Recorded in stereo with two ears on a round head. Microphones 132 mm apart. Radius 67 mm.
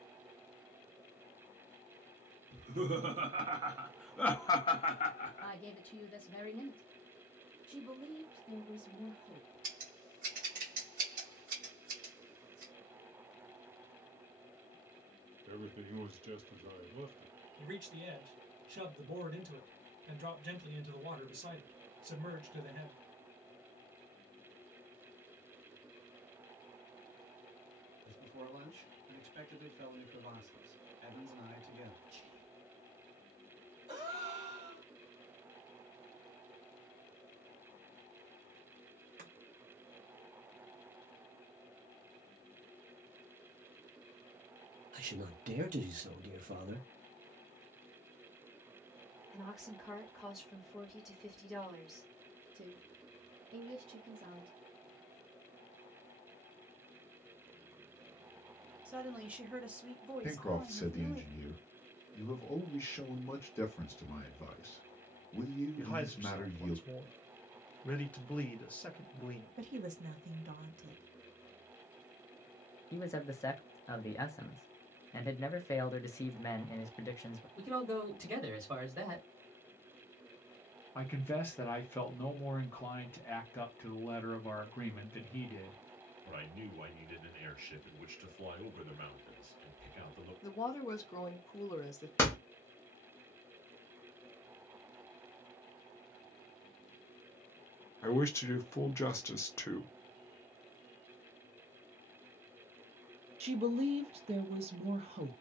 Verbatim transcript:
I gave it to you this very minute. She believed there was more hope. Everything was just as I had left it. He reached the edge, shoved the board into it, and dropped gently into the water beside it, submerged to the head. Just before lunch, unexpectedly fell into crevasses, Evans and I together. I should not dare to do so, dear father. An oxen cart cost from forty to fifty dollars. Two. English chicken salad. Suddenly she heard a sweet voice. Pencroft, said the engineer, you have always shown much deference to my advice. Will you in this matter yield? More, ready to bleed a second gleam. But he was nothing daunted. He was of the sect of the Essens, and had never failed or deceived men in his predictions. We can all go together as far as that. I confess that I felt no more inclined to act up to the letter of our agreement than he did. But I knew I needed an airship in which to fly over the mountains and pick out the... Lo- the water was growing cooler as the... I wish to do full justice to... She believed there was more hope.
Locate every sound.
2.5 s laughter: 50° right (ahead or behind), 1.1 m; by 5.5 s 55° left (ahead or behind), 0.9 m
5.4 s a woman speaking: 10° left (ahead or behind), 0.7 m
7.7 s a woman speaking: 10° right (ahead or behind), 0.8 m
9.6 s scissors: 60° right (ahead or behind), 1.3 m
15.5 s a man speaking: 40° right (ahead or behind), 0.6 m
17.6 s a man speaking: 65° right (ahead or behind), 1.4 m
28.1 s a man speaking: 50° right (ahead or behind), 1.5 m
32.1 s whispering: 45° right (ahead or behind), 1.3 m
33.9 s a gasp: 25° right (ahead or behind), 1.4 m
39.2 s chopping: 60° right (ahead or behind), 0.9 m
44.9 s a man speaking: 55° right (ahead or behind), 0.8 m
49.3 s a woman speaking: centre (ahead or behind), 1.3 m
52.5 s a woman speaking: 35° right (ahead or behind), 0.6 m
58.9 s a woman speaking: 10° right (ahead or behind), 0.6 m
60.2 s a man speaking: 20° left (ahead or behind), 0.7 m
65.8 s a man speaking: 10° left (ahead or behind), 0.6 m
69.6 s a woman speaking: 50° right (ahead or behind), 0.5 m
72.9 s a man speaking: 20° left (ahead or behind), 0.5 m
77.6 s a man speaking: 15° right (ahead or behind), 1.0 m
81.0 s a man speaking: 15° left (ahead or behind), 0.8 m
86.2 s a man speaking: 60° right (ahead or behind), 1.4 m
90.4 s a woman speaking: 20° left (ahead or behind), 0.5 m
92.2 s a door slam: 15° left (ahead or behind), 0.7 m
98.0 s a man speaking: 20° left (ahead or behind), 0.6 m
103.4 s a woman speaking: 45° right (ahead or behind), 0.7 m